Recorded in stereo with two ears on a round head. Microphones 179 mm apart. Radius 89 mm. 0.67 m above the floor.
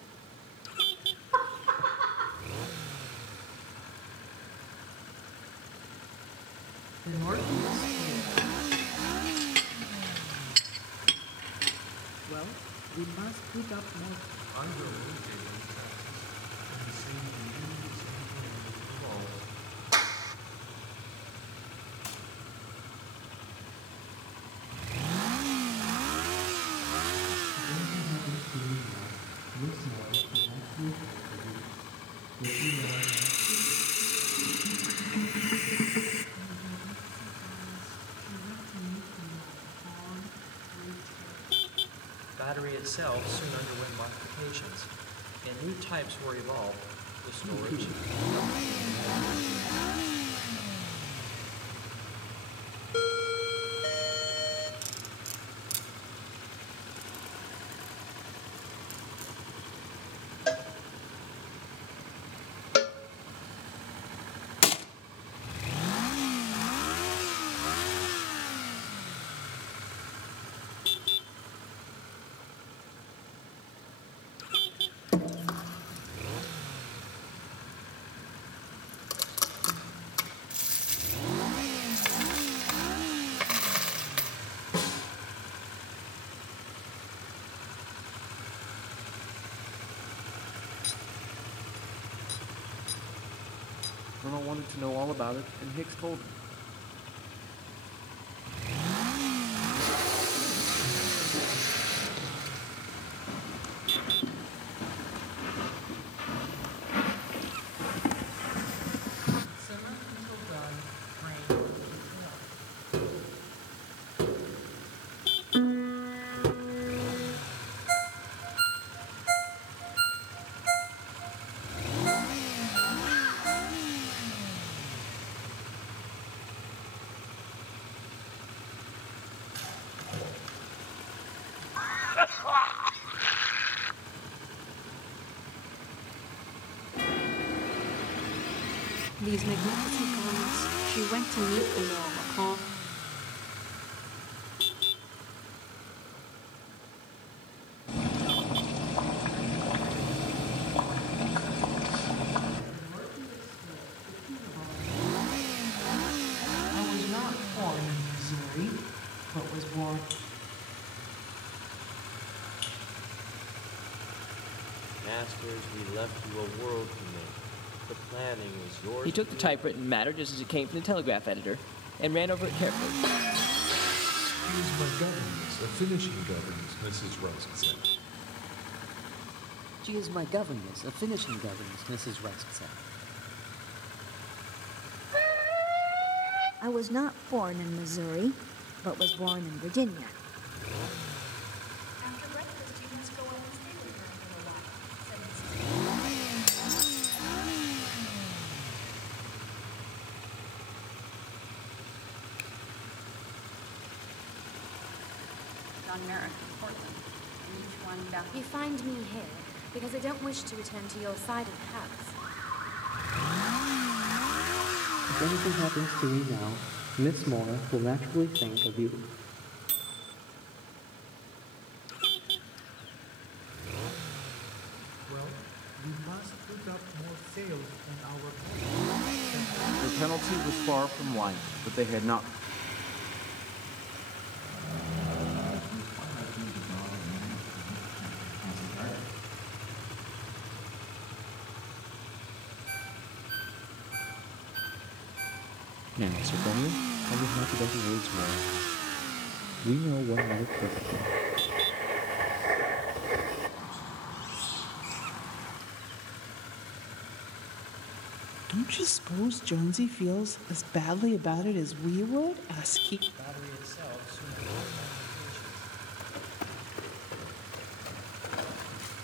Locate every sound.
1.3 s laughter: 10° right (ahead or behind), 0.5 m; by 2.4 s 50° right (ahead or behind), 1.4 m
7.0 s a woman speaking: 20° right (ahead or behind), 5.5 m
8.4 s a clink: 45° right (ahead or behind), 1.5 m
12.3 s a man speaking: 45° left (ahead or behind), 1.3 m
14.3 s a man speaking: 75° right (ahead or behind), 3 m
19.9 s a clap: 20° right (ahead or behind), 0.8 m
22.0 s a gunshot: 35° left (ahead or behind), 5 m
27.6 s a man speaking: 30° right (ahead or behind), 5.5 m
32.4 s a hiss: 35° left (ahead or behind), 2 m
36.4 s a woman speaking: 15° left (ahead or behind), 7.5 m
42.3 s a man speaking: 75° right (ahead or behind), 2.5 m
47.4 s a man speaking: 70° right (ahead or behind), 5.5 m
52.9 s a doorbell: 45° left (ahead or behind), 3.5 m
54.8 s cutlery clinking: 80° right, 2.5 m
60.5 s a cowbell: 5° left (ahead or behind), 1.6 m
62.8 s a cowbell: 55° left (ahead or behind), 0.6 m
64.6 s a gunshot: 30° left (ahead or behind), 0.6 m
75.1 s dripping: 20° left (ahead or behind), 2 m
80.5 s a dropped coin: 5° right (ahead or behind), 1.4 m
84.7 s a snare drum: 20° left (ahead or behind), 2.5 m
90.8 s a clink: 35° left (ahead or behind), 1.2 m
94.2 s a man speaking: 10° right (ahead or behind), 1.2 m
99.6 s tape being pulled: 20° right (ahead or behind), 5.5 m
102.9 s footsteps: 35° left (ahead or behind), 7 m; by 109.5 s 45° left (ahead or behind), 1.2 m
109.6 s a woman speaking: 65° right (ahead or behind), 4.5 m
111.5 s tapping: 75° right (ahead or behind), 0.6 m
115.5 s a piano: 60° right (ahead or behind), 3 m
117.9 s a ringtone: 50° right (ahead or behind), 1.3 m
123.0 s a shout: 30° left (ahead or behind), 8.5 m
129.6 s a rattle: 55° right (ahead or behind), 9 m
131.8 s a cough: 10° left (ahead or behind), 0.6 m
136.9 s a chime: 40° left (ahead or behind), 1.6 m
139.2 s a woman speaking: 5° left (ahead or behind), 1.1 m
141.6 s a giggle: 85° right, 5.5 m
147.9 s boiling: 30° left (ahead or behind), 4 m
152.7 s a woman speaking: 15° right (ahead or behind), 7.5 m
156.7 s a woman speaking: 5° right (ahead or behind), 5.5 m
160.1 s a buzzer: 50° left (ahead or behind), 5.5 m
165.0 s a man speaking: 25° left (ahead or behind), 1.8 m
169.1 s a man speaking: 25° left (ahead or behind), 0.6 m
173.0 s breaking glass: 25° right (ahead or behind), 6 m
174.4 s a man speaking: 55° right (ahead or behind), 2.5 m
179.8 s a man speaking: 20° right (ahead or behind), 1.0 m
185.1 s a scream: 20° right (ahead or behind), 1.1 m
186.6 s a woman speaking: 15° right (ahead or behind), 0.6 m
192.0 s a woman speaking: 50° left (ahead or behind), 4.5 m
196.5 s dishes clattering: 25° left (ahead or behind), 1.6 m
202.4 s a finger snap: 55° left (ahead or behind), 4.5 m
205.9 s a woman speaking: 55° right (ahead or behind), 3.5 m
208.3 s a woman speaking: centre (ahead or behind), 1.3 m
212.2 s an alarm: 65° right (ahead or behind), 7.5 m
215.1 s a man speaking: 10° right (ahead or behind), 1.8 m
219.7 s a microwave: 35° right (ahead or behind), 0.9 m
225.1 s a man speaking: 60° right (ahead or behind), 2.5 m
229.8 s a woman speaking: 15° right (ahead or behind), 0.8 m
232.4 s singing: 40° right (ahead or behind), 2.5 m
235.7 s a man speaking: 20° left (ahead or behind), 6.5 m
242.7 s a ringtone: 45° right (ahead or behind), 4.5 m
246.0 s a man speaking: 35° right (ahead or behind), 0.7 m
250.2 s writing: 40° right (ahead or behind), 2 m
253.6 s a squeak: 15° left (ahead or behind), 3.5 m
258.5 s a woman speaking: 30° left (ahead or behind), 0.8 m
263.1 s a man speaking: 35° right (ahead or behind), 4.5 m
266.0 s running footsteps: 35° left (ahead or behind), 3.5 m; by 268.9 s 55° left (ahead or behind), 7 m